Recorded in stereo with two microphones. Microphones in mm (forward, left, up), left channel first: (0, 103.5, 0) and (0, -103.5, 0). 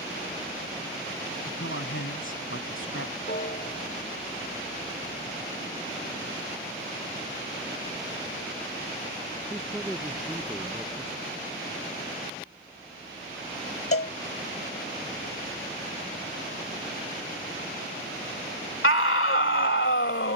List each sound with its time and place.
1.5 s a man speaking: 75° left (ahead or behind)
3.3 s a piano: 45° left (ahead or behind)
9.5 s a man speaking: 5° right (ahead or behind)
13.9 s a cowbell: 85° left
18.8 s a scream: 65° left (ahead or behind)